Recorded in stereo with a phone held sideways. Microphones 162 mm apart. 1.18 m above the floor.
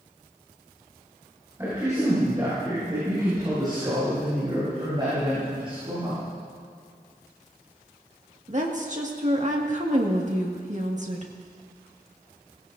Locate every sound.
1.6 s a man speaking: 20° right (ahead or behind), 5.5 m; by 6.2 s 35° right (ahead or behind), 7.5 m
8.5 s a woman speaking: 45° right (ahead or behind), 1.8 m